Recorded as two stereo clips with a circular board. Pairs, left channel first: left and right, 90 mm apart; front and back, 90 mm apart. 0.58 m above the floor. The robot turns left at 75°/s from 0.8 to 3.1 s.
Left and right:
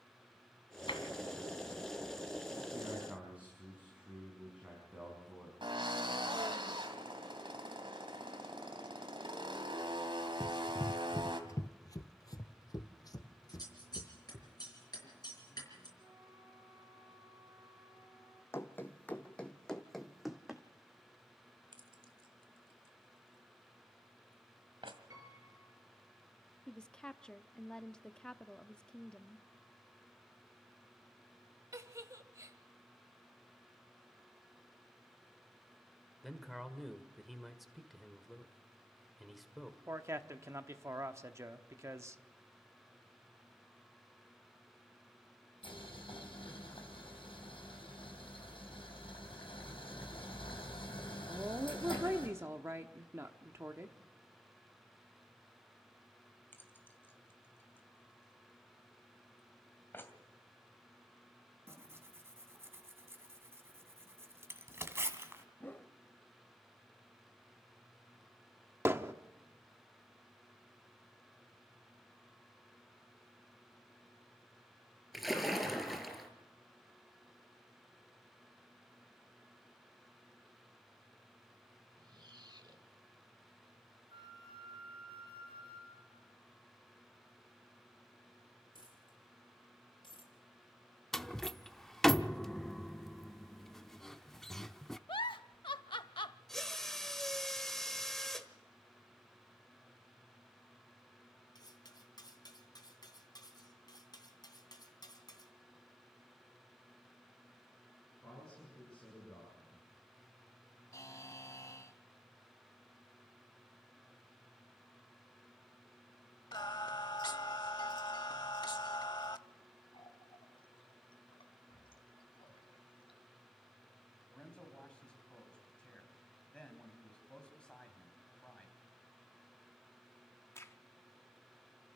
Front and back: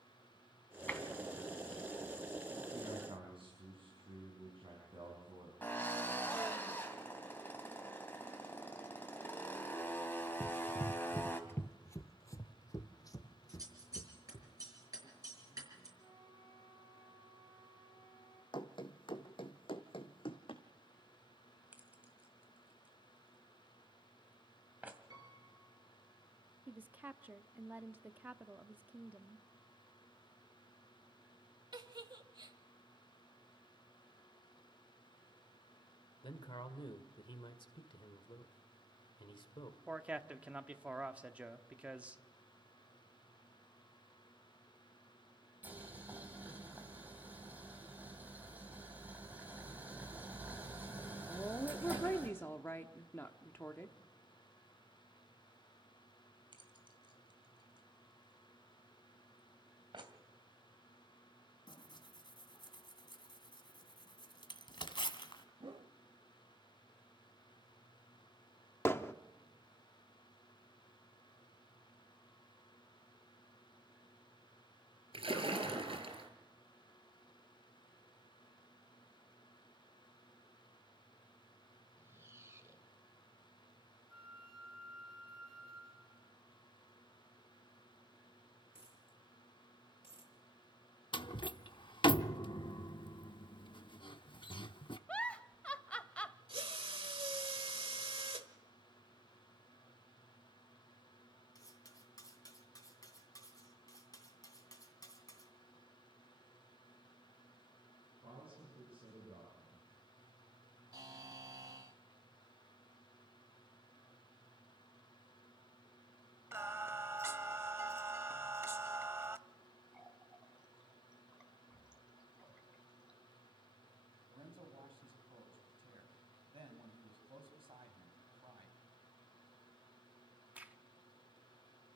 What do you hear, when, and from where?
0.9 s tapping: 75° left, 2 m; by 1.0 s 60° left, 2 m
2.7 s a man speaking: 135° right, 5.5 m; by 5.5 s 165° right, 5.5 m
5.6 s a drill: 70° right, 2.5 m
10.4 s running footsteps: 170° left, 0.5 m; by 14.5 s 45° left, 2.5 m
13.5 s scissors: 130° left, 6 m
16.0 s a flute: 135° right, 4 m
18.5 s running footsteps: 30° left, 1.7 m; by 20.6 s 5° right, 1.9 m
21.7 s keys jangling: 110° right, 1.9 m
25.1 s a piano: 140° right, 4.5 m
26.7 s a woman speaking: 155° left, 0.6 m
31.7 s a giggle: 145° right, 1.2 m
36.2 s a man speaking: straight ahead, 1.7 m
39.9 s a man speaking: 115° right, 1.0 m
45.6 s boiling: 110° left, 6 m
51.3 s a woman speaking: 50° right, 1.1 m
56.5 s keys jangling: 155° left, 2.5 m
61.7 s tearing paper: 30° right, 1.8 m
65.6 s a whoosh: 160° left, 0.8 m
68.8 s hammering: 45° right, 0.9 m
75.1 s a splash: straight behind, 2.5 m
82.0 s a squeak: 120° right, 1.6 m
84.1 s a flute: 110° right, 9 m
88.8 s a dropped coin: 120° left, 5.5 m
91.1 s a door slam: 5° left, 0.6 m
95.1 s a giggle: 75° left, 0.6 m
96.5 s a drill: 175° left, 1.4 m
101.5 s cutlery clinking: 50° left, 3 m
108.2 s a man speaking: 175° left, 8.5 m
110.9 s a buzzer: 140° left, 0.7 m
116.5 s singing: 120° left, 0.6 m
119.9 s a running tap: 100° left, 3 m
124.3 s a man speaking: 170° left, 3.5 m
130.6 s a crack: 120° left, 0.7 m